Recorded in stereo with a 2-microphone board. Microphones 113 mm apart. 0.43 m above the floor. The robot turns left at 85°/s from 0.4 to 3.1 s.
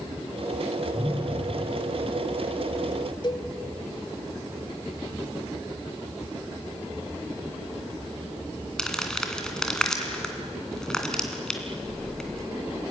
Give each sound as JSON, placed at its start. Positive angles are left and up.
{"t": 0.8, "sound": "a whoosh", "azimuth_deg": 170, "distance_m": 6.5}
{"t": 3.2, "sound": "a cowbell", "side_deg": 40, "distance_m": 1.2}
{"t": 8.8, "sound": "crumpling", "side_deg": 5, "distance_m": 2.5}